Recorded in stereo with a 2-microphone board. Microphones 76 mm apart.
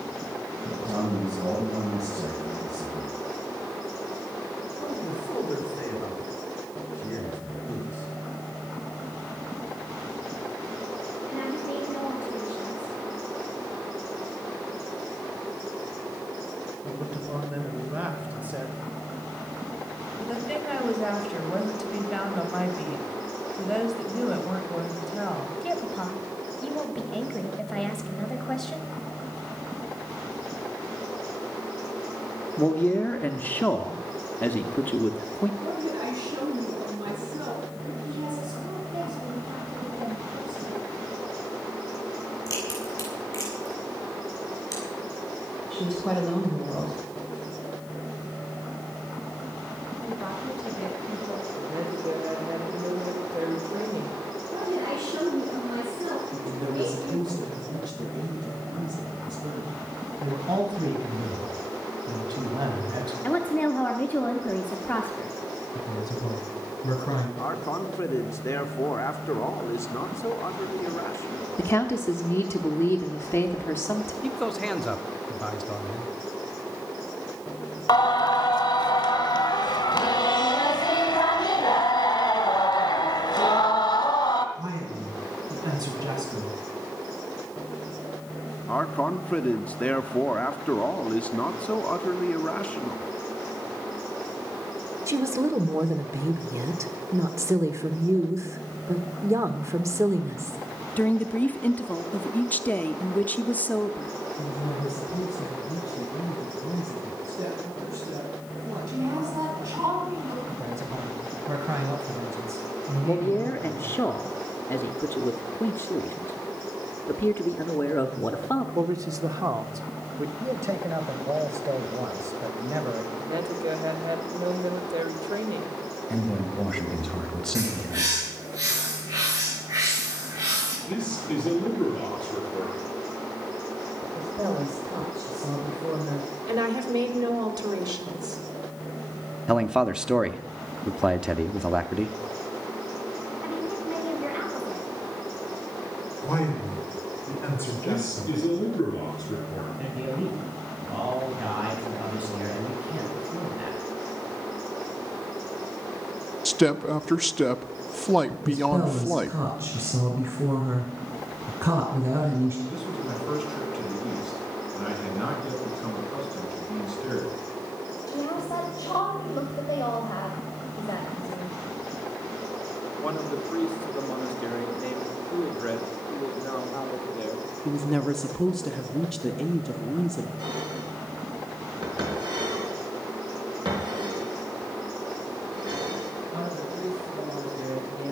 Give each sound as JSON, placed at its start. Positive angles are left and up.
{"t": 0.7, "sound": "a man speaking", "side_deg": -50, "distance_m": 4.5}
{"t": 4.8, "sound": "a man speaking", "side_deg": 30, "distance_m": 7.0}
{"t": 11.3, "sound": "a woman speaking", "side_deg": -20, "distance_m": 9.5}
{"t": 16.8, "sound": "a man speaking", "side_deg": -25, "distance_m": 3.0}
{"t": 20.2, "sound": "a woman speaking", "side_deg": 0, "distance_m": 3.5}
{"t": 25.6, "sound": "a woman speaking", "side_deg": 5, "distance_m": 2.5}
{"t": 32.6, "sound": "a man speaking", "side_deg": 25, "distance_m": 1.0}
{"t": 35.6, "sound": "a woman speaking", "side_deg": -70, "distance_m": 8.5}
{"t": 38.0, "sound": "a woman speaking", "side_deg": -80, "distance_m": 8.0}
{"t": 42.5, "sound": "a crack", "side_deg": 45, "distance_m": 5.5}
{"t": 45.7, "sound": "a woman speaking", "side_deg": 5, "distance_m": 3.0}
{"t": 50.1, "sound": "a woman speaking", "side_deg": -10, "distance_m": 6.5}
{"t": 51.6, "sound": "a woman speaking", "side_deg": -45, "distance_m": 1.9}
{"t": 54.5, "sound": "a woman speaking", "side_deg": -80, "distance_m": 7.5}
{"t": 56.3, "sound": "a woman speaking", "side_deg": -70, "distance_m": 7.0}
{"t": 60.2, "sound": "a man speaking", "side_deg": -65, "distance_m": 5.0}
{"t": 63.2, "sound": "a woman speaking", "side_deg": 25, "distance_m": 1.1}
{"t": 65.8, "sound": "a man speaking", "side_deg": 55, "distance_m": 4.5}
{"t": 67.4, "sound": "a man speaking", "side_deg": 40, "distance_m": 1.3}
{"t": 71.6, "sound": "a woman speaking", "side_deg": 30, "distance_m": 1.0}
{"t": 74.2, "sound": "a man speaking", "side_deg": 5, "distance_m": 1.0}
{"t": 77.9, "sound": "singing", "side_deg": 70, "distance_m": 1.5}
{"t": 84.5, "sound": "a man speaking", "side_deg": -60, "distance_m": 6.0}
{"t": 88.7, "sound": "a man speaking", "side_deg": 20, "distance_m": 0.7}
{"t": 95.1, "sound": "a woman speaking", "side_deg": -40, "distance_m": 1.4}
{"t": 101.0, "sound": "a woman speaking", "side_deg": 20, "distance_m": 0.7}
{"t": 104.4, "sound": "a woman speaking", "side_deg": 55, "distance_m": 6.5}
{"t": 107.2, "sound": "a woman speaking", "side_deg": -50, "distance_m": 7.0}
{"t": 108.9, "sound": "a woman speaking", "side_deg": -55, "distance_m": 4.0}
{"t": 110.5, "sound": "a man speaking", "side_deg": -40, "distance_m": 3.5}
{"t": 113.0, "sound": "a man speaking", "side_deg": 30, "distance_m": 0.8}
{"t": 118.8, "sound": "a man speaking", "side_deg": -50, "distance_m": 1.0}
{"t": 120.4, "sound": "a man speaking", "side_deg": -40, "distance_m": 2.0}
{"t": 123.1, "sound": "a woman speaking", "side_deg": -60, "distance_m": 1.8}
{"t": 126.1, "sound": "a man speaking", "side_deg": 5, "distance_m": 2.5}
{"t": 127.5, "sound": "a bird", "side_deg": -50, "distance_m": 7.0}
{"t": 130.9, "sound": "a man speaking", "side_deg": 15, "distance_m": 9.5}
{"t": 134.0, "sound": "a woman speaking", "side_deg": -45, "distance_m": 2.0}
{"t": 136.5, "sound": "a woman speaking", "side_deg": -60, "distance_m": 2.5}
{"t": 139.5, "sound": "a man speaking", "side_deg": -10, "distance_m": 0.7}
{"t": 143.4, "sound": "a woman speaking", "side_deg": -20, "distance_m": 5.0}
{"t": 146.2, "sound": "a man speaking", "side_deg": 30, "distance_m": 2.5}
{"t": 147.8, "sound": "a man speaking", "side_deg": 55, "distance_m": 7.0}
{"t": 149.8, "sound": "a man speaking", "side_deg": -20, "distance_m": 4.5}
{"t": 156.4, "sound": "a woman speaking", "side_deg": 0, "distance_m": 0.6}
{"t": 158.3, "sound": "a woman speaking", "side_deg": -35, "distance_m": 2.5}
{"t": 162.7, "sound": "a man speaking", "side_deg": -10, "distance_m": 5.0}
{"t": 168.1, "sound": "a woman speaking", "side_deg": 55, "distance_m": 2.0}
{"t": 173.0, "sound": "a man speaking", "side_deg": 20, "distance_m": 1.6}
{"t": 177.7, "sound": "a woman speaking", "side_deg": 5, "distance_m": 1.0}
{"t": 180.4, "sound": "dishes clattering", "side_deg": -85, "distance_m": 5.0}
{"t": 186.3, "sound": "a man speaking", "side_deg": -75, "distance_m": 8.0}